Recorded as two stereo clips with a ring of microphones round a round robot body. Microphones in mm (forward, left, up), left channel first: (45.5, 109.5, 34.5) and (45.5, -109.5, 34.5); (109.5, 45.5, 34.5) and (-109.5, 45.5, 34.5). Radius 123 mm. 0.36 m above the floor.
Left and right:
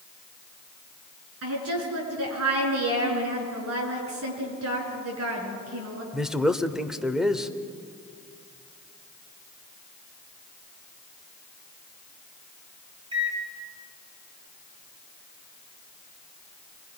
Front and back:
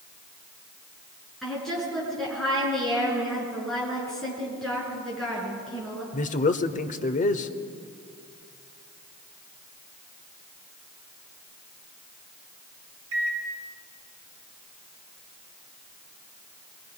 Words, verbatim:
I had just lifted it high in the air when out of the lilac-scented dark of the garden came a look. Mister Wilson thinks there is.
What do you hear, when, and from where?
1.4 s a woman speaking: 90° right, 6 m
6.1 s a man speaking: 5° right, 1.1 m
13.1 s a microwave: 160° right, 2.5 m